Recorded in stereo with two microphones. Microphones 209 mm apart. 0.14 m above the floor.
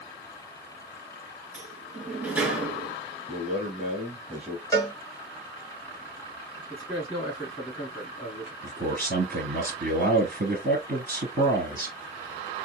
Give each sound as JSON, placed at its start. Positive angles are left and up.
{"t": 1.5, "sound": "a sliding door", "side_deg": -5, "distance_m": 0.9}
{"t": 3.3, "sound": "a man speaking", "side_deg": -30, "distance_m": 1.5}
{"t": 4.7, "sound": "a cowbell", "side_deg": 15, "distance_m": 0.9}
{"t": 6.7, "sound": "a man speaking", "side_deg": 20, "distance_m": 1.5}
{"t": 8.6, "sound": "a man speaking", "side_deg": -45, "distance_m": 1.9}